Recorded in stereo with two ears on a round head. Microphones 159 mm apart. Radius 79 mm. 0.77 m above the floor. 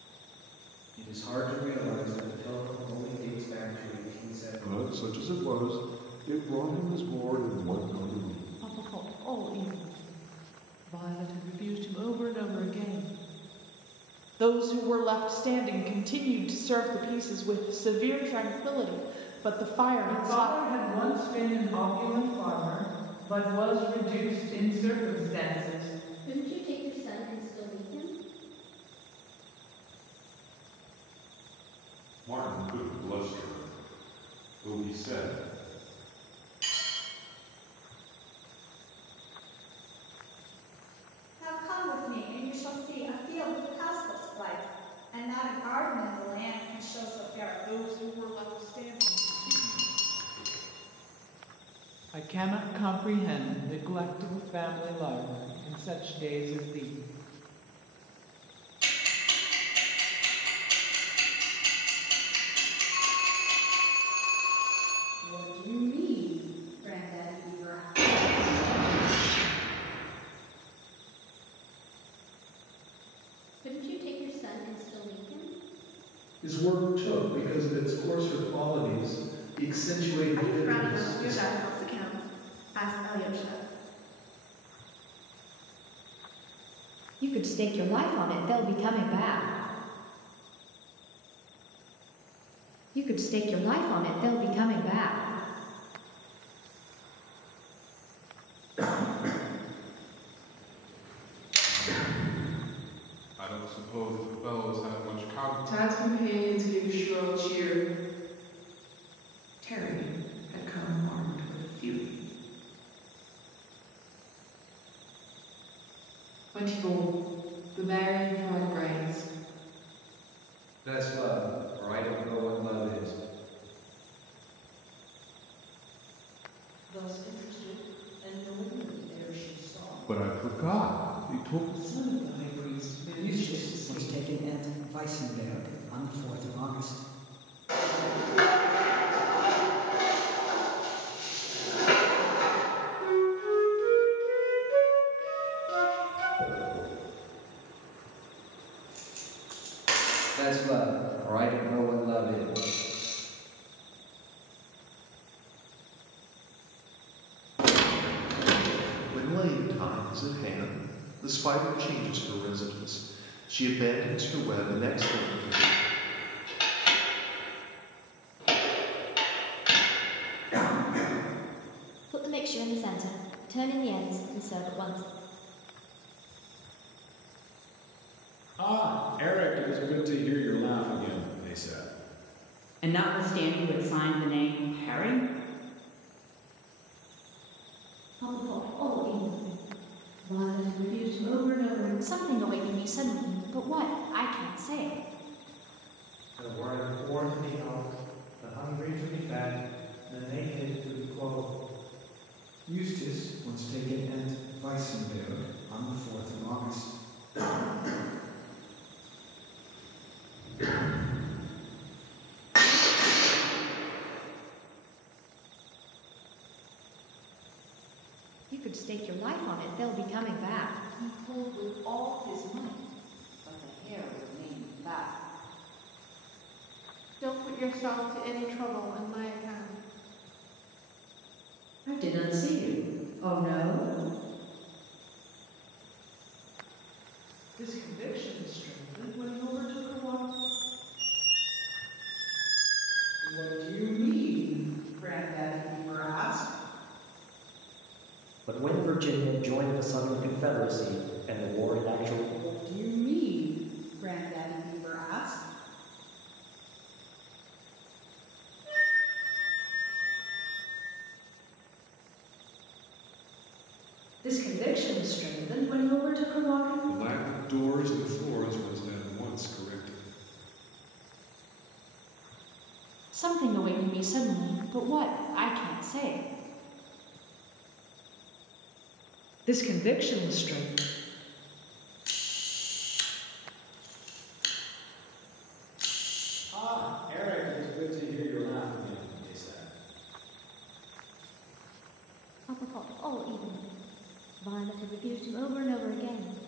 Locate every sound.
1.0 s a man speaking: 5° right (ahead or behind), 1.1 m; by 4.5 s 50° left (ahead or behind), 2.5 m
4.6 s a man speaking: 30° right (ahead or behind), 0.6 m
8.6 s a woman speaking: 5° left (ahead or behind), 0.7 m
14.4 s a woman speaking: 25° right (ahead or behind), 0.5 m
20.1 s a woman speaking: 15° left (ahead or behind), 1.8 m
26.3 s a woman speaking: 40° left (ahead or behind), 1.3 m
32.2 s a man speaking: 30° right (ahead or behind), 1.3 m
36.6 s dishes clattering: 45° right (ahead or behind), 1.1 m
41.4 s a woman speaking: 20° left (ahead or behind), 1.5 m
47.7 s a woman speaking: 50° left (ahead or behind), 0.8 m
49.0 s a bell: 75° left (ahead or behind), 0.7 m
52.1 s a woman speaking: 5° right (ahead or behind), 0.6 m
58.8 s ticking: 25° right (ahead or behind), 1.6 m
62.9 s a phone ringing: 60° left (ahead or behind), 0.9 m
65.2 s a woman speaking: 30° right (ahead or behind), 1.1 m
68.0 s a whoosh: 50° right (ahead or behind), 1.9 m
73.6 s a woman speaking: 40° left (ahead or behind), 1.1 m
76.4 s a man speaking: 60° left (ahead or behind), 1.9 m
80.4 s a woman speaking: 55° left (ahead or behind), 1.0 m
87.2 s a woman speaking: 35° right (ahead or behind), 0.7 m
93.0 s a woman speaking: 50° left (ahead or behind), 0.7 m
98.8 s a cough: 5° right (ahead or behind), 0.7 m
101.5 s a camera shutter: 60° right (ahead or behind), 0.9 m
103.4 s a man speaking: 5° left (ahead or behind), 1.1 m
105.7 s a woman speaking: 60° left (ahead or behind), 1.7 m
109.6 s a woman speaking: 55° left (ahead or behind), 1.2 m
116.5 s a woman speaking: 5° right (ahead or behind), 2 m
120.8 s a man speaking: 75° right (ahead or behind), 1.6 m
126.9 s a woman speaking: 30° left (ahead or behind), 2 m
130.1 s a man speaking: 10° left (ahead or behind), 0.5 m
131.7 s a woman speaking: 45° left (ahead or behind), 1.0 m
133.2 s a man speaking: 30° right (ahead or behind), 1.0 m
137.7 s a rattle: 65° left (ahead or behind), 2 m
143.0 s a flute: 25° right (ahead or behind), 0.8 m
146.4 s a dropped coin: 50° right (ahead or behind), 1.8 m
150.4 s a man speaking: 30° right (ahead or behind), 1.1 m
152.6 s a dropped coin: 25° left (ahead or behind), 0.6 m
157.6 s a rattle: 85° right, 0.7 m
159.1 s a man speaking: 25° right (ahead or behind), 0.9 m
165.0 s a dropped coin: 30° left (ahead or behind), 1.8 m
170.5 s a cough: 65° left (ahead or behind), 2 m
172.1 s a woman speaking: 30° left (ahead or behind), 0.6 m
178.6 s a man speaking: 50° left (ahead or behind), 0.7 m
182.8 s a woman speaking: 35° left (ahead or behind), 0.6 m
188.2 s a woman speaking: 55° right (ahead or behind), 1.1 m
192.0 s a woman speaking: 20° right (ahead or behind), 0.7 m
196.4 s a man speaking: 10° right (ahead or behind), 1.3 m
202.7 s a man speaking: 20° right (ahead or behind), 0.9 m
207.3 s a cough: 35° left (ahead or behind), 1.7 m
212.6 s a drill: 20° left (ahead or behind), 1.6 m
218.5 s a woman speaking: 45° right (ahead or behind), 0.6 m
221.0 s a woman speaking: 20° right (ahead or behind), 1.0 m
227.2 s a woman speaking: 5° left (ahead or behind), 0.8 m
231.9 s a woman speaking: 60° right (ahead or behind), 1.2 m
237.6 s a woman speaking: 5° right (ahead or behind), 1.2 m
240.3 s a squeak: 65° right (ahead or behind), 0.9 m
243.2 s a woman speaking: 5° left (ahead or behind), 2.5 m
248.5 s a man speaking: 45° right (ahead or behind), 1.0 m
252.3 s a woman speaking: 30° right (ahead or behind), 0.6 m
258.6 s a flute: 10° right (ahead or behind), 2.0 m
264.2 s a woman speaking: 20° right (ahead or behind), 1.5 m
266.9 s a man speaking: 45° left (ahead or behind), 0.8 m
273.1 s a woman speaking: 25° right (ahead or behind), 0.6 m
279.5 s a woman speaking: 40° left (ahead or behind), 0.5 m
280.8 s a camera shutter: 55° left (ahead or behind), 0.7 m
286.5 s a man speaking: 25° right (ahead or behind), 1.5 m
292.5 s a woman speaking: 10° left (ahead or behind), 0.5 m